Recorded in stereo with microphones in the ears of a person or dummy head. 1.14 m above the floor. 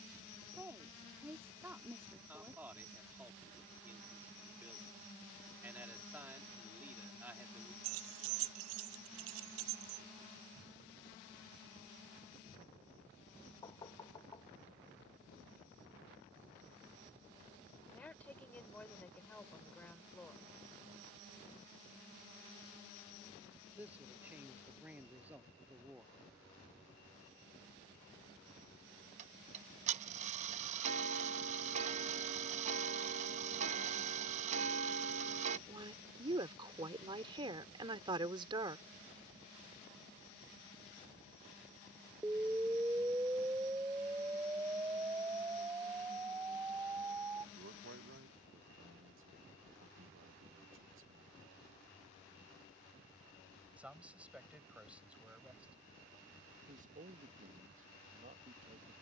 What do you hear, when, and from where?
0.6 s a woman speaking: 15° right (ahead or behind)
2.3 s a man speaking: 10° right (ahead or behind)
7.8 s keys jangling: 75° right (ahead or behind)
13.6 s knocking: 20° left (ahead or behind)
17.9 s a woman speaking: 5° left (ahead or behind)
23.8 s a man speaking: 10° right (ahead or behind)
29.2 s ticking: 45° right (ahead or behind)
35.7 s a woman speaking: 25° right (ahead or behind)
42.2 s an explosion: 15° right (ahead or behind)
47.5 s a man speaking: 65° right (ahead or behind)
53.8 s a man speaking: 10° right (ahead or behind)
56.7 s a man speaking: 40° right (ahead or behind)